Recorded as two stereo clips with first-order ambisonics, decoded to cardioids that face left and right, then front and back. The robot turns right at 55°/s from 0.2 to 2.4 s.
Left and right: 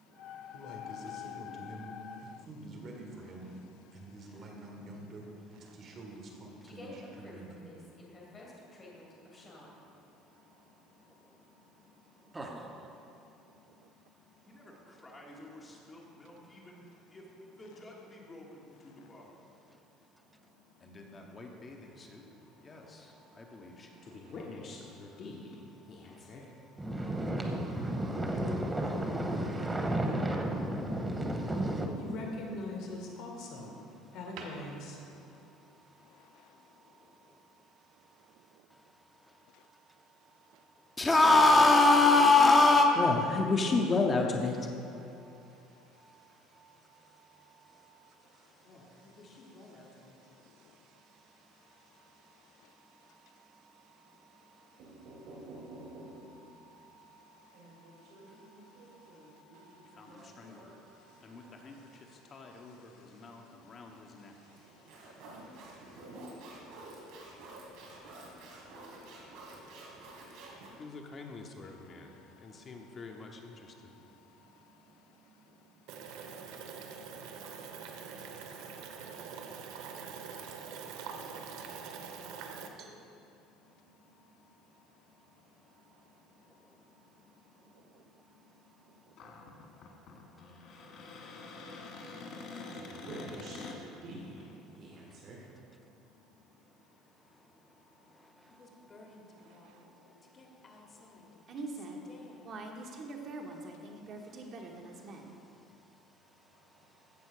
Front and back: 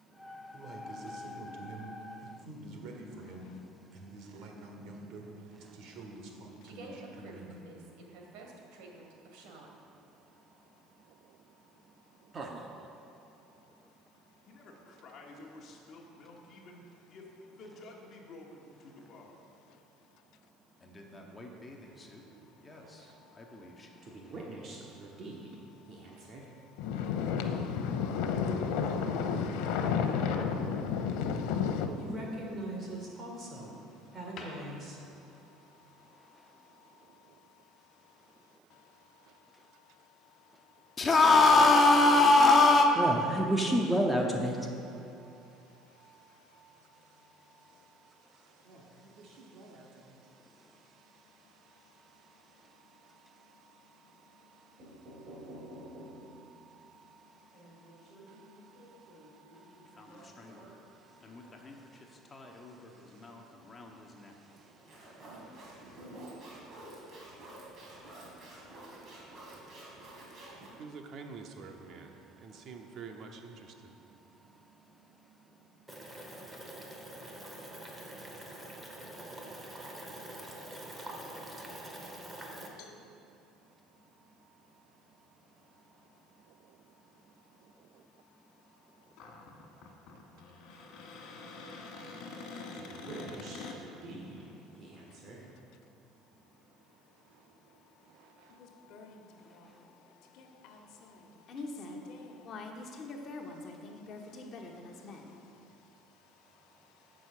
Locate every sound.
0.5 s a man speaking: 110° left, 1.8 m; by 7.6 s 145° right, 1.8 m
6.6 s a woman speaking: 165° left, 2 m
12.3 s laughter: 155° right, 0.6 m
14.5 s a man speaking: 20° left, 1.4 m
20.8 s a man speaking: 50° left, 0.9 m
24.0 s a woman speaking: 130° left, 1.2 m
26.8 s snoring: 10° right, 0.7 m
32.0 s a woman speaking: 120° left, 2 m
34.4 s a cupboard door: 60° right, 1.8 m
41.0 s a scream: 25° left, 0.7 m
43.0 s a woman speaking: 90° left, 0.6 m
48.6 s a woman speaking: 140° left, 1.2 m
54.8 s knocking: 130° right, 2.5 m
57.5 s a woman speaking: 120° right, 2.5 m
59.8 s a man speaking: 55° left, 1.0 m
64.5 s a zipper: 120° right, 3 m
70.8 s a man speaking: 145° left, 0.8 m
75.9 s boiling: 95° right, 1.1 m
82.8 s a cowbell: 35° right, 0.9 m
89.2 s a cupboard door: 45° left, 1.6 m
92.7 s a woman speaking: 130° right, 2.0 m
98.5 s a woman speaking: 25° left, 1.5 m
101.5 s a woman speaking: 45° right, 1.2 m